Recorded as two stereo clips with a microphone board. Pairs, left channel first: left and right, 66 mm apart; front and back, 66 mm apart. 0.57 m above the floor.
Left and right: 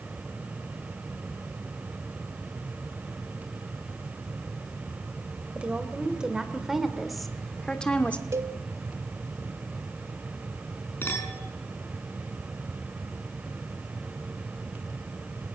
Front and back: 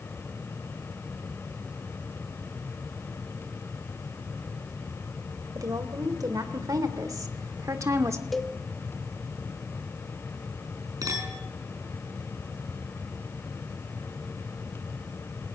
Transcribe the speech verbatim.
But the old woman did not complain at this. Her time was...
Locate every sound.
5.5 s a woman speaking: 160° right, 2.5 m; by 8.2 s 155° left, 1.5 m
8.3 s a cowbell: 85° right, 1.0 m
11.0 s a clink: 150° left, 4.5 m